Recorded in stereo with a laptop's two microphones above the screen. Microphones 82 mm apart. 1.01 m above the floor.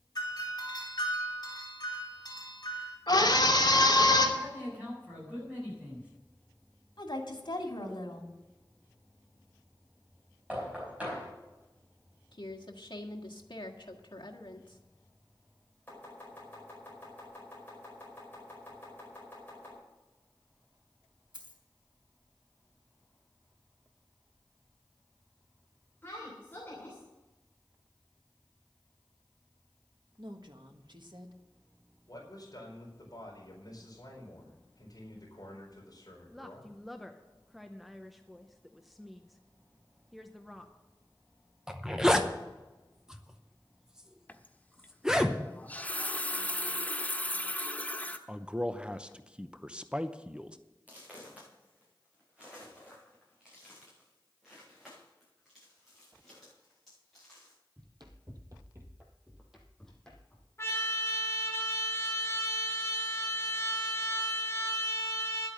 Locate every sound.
0.1 s a doorbell: 60° left (ahead or behind), 3.5 m
3.1 s a scream: 60° left (ahead or behind), 3 m
4.4 s a man speaking: 15° right (ahead or behind), 7.5 m
7.0 s a woman speaking: 75° left (ahead or behind), 2.5 m
10.5 s knocking: 15° right (ahead or behind), 5 m
12.3 s a woman speaking: 75° left (ahead or behind), 1.7 m
15.9 s chopping: 20° left (ahead or behind), 5 m
21.3 s a dropped coin: 80° right, 3 m
26.0 s a woman speaking: 25° left (ahead or behind), 3 m
30.2 s a woman speaking: 65° right (ahead or behind), 1.4 m
32.1 s a man speaking: 50° left (ahead or behind), 4.5 m
36.3 s a woman speaking: centre (ahead or behind), 0.7 m
41.7 s a zipper: 5° right (ahead or behind), 0.8 m
44.3 s a running tap: 20° left (ahead or behind), 1.2 m
48.3 s a man speaking: 10° right (ahead or behind), 0.7 m
50.9 s footsteps: 20° right (ahead or behind), 5 m; by 57.5 s 5° left (ahead or behind), 9 m
57.8 s running footsteps: 65° right (ahead or behind), 2 m; by 60.5 s 15° left (ahead or behind), 3 m
60.6 s a trumpet: 35° left (ahead or behind), 1.9 m